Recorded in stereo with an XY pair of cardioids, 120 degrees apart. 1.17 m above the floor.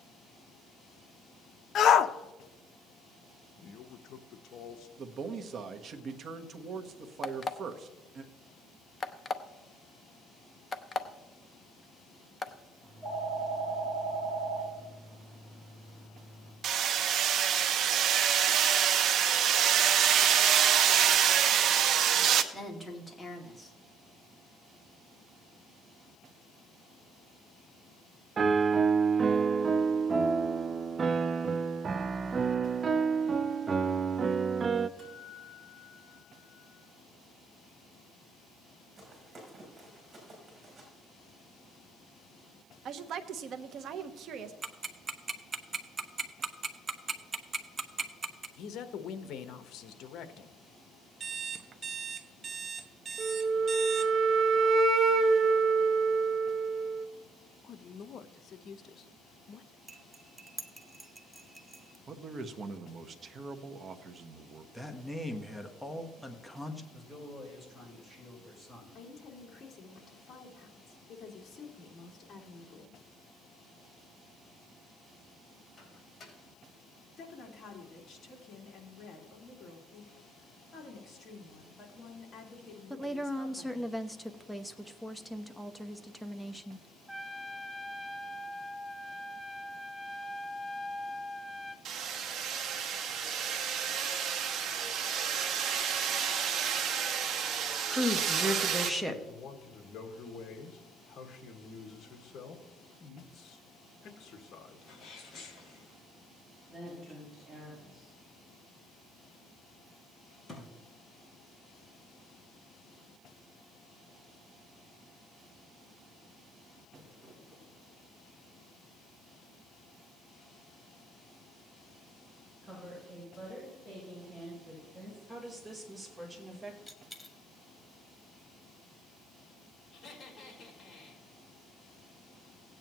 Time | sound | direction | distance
1.8 | a shout | 50° left | 0.8 m
3.6 | a man speaking | 60° left | 0.9 m
5.0 | a man speaking | 50° right | 1.3 m
7.2 | an alarm clock | 25° left | 0.8 m
12.8 | a phone ringing | 5° right | 6 m
16.6 | hammering | 60° right | 0.8 m
22.5 | a woman speaking | 5° left | 2.5 m
28.4 | a piano | 35° right | 0.5 m
35.0 | a guitar | 15° right | 5.5 m
39.0 | running footsteps | 35° right | 6 m
42.9 | a woman speaking | 60° right | 1.1 m
44.6 | ticking | 30° right | 0.9 m
48.6 | a man speaking | 65° left | 1.1 m
51.2 | an alarm clock | 45° right | 0.9 m
53.2 | a flute | 45° right | 1.1 m
57.6 | a woman speaking | 45° left | 0.9 m
59.9 | cutlery clinking | 20° right | 0.8 m
62.1 | a man speaking | 40° right | 1.2 m
64.7 | a man speaking | straight ahead | 1.3 m
66.9 | a man speaking | 5° left | 4.5 m
69.0 | a woman speaking | 40° left | 2.5 m
75.8 | a microwave | 35° left | 4 m
77.2 | a woman speaking | 35° left | 3.5 m
82.9 | a woman speaking | 5° right | 1.0 m
87.1 | a trumpet | 10° right | 0.8 m
91.8 | hammering | 60° right | 1.6 m
97.9 | a woman speaking | 5° right | 1.5 m
99.3 | a man speaking | 50° left | 1.7 m
104.8 | a sneeze | 40° left | 6 m
106.7 | a woman speaking | 20° right | 6 m
110.5 | a thud | 10° left | 5.5 m
116.9 | crumpling | 5° right | 4.5 m
122.6 | a woman speaking | straight ahead | 7 m
125.3 | a woman speaking | 20° right | 4 m
126.9 | a dropped coin | 5° left | 1.3 m
129.9 | laughter | 35° left | 4.5 m